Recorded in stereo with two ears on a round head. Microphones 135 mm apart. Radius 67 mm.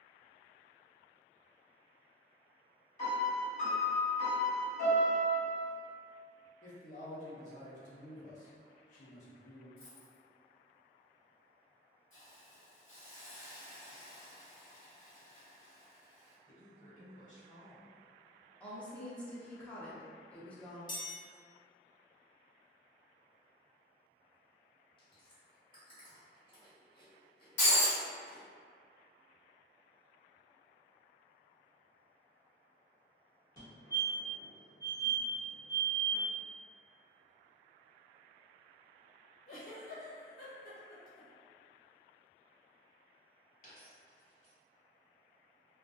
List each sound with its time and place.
3.0 s a piano: 55° left (ahead or behind), 1.1 m
6.6 s a man speaking: 55° left (ahead or behind), 0.7 m
9.8 s a dropped coin: 45° left (ahead or behind), 1.2 m
12.1 s a hiss: 55° left (ahead or behind), 1.1 m
16.5 s a woman speaking: 50° left (ahead or behind), 1.1 m
18.6 s a woman speaking: 10° left (ahead or behind), 0.6 m
20.9 s a chime: 30° left (ahead or behind), 1.0 m
25.0 s chewing: 35° left (ahead or behind), 1.1 m
27.6 s breaking glass: 55° left (ahead or behind), 1.1 m
33.6 s a fire alarm: 20° left (ahead or behind), 1.0 m
39.5 s a giggle: 65° left (ahead or behind), 1.2 m
43.6 s a dropped coin: 50° left (ahead or behind), 1.8 m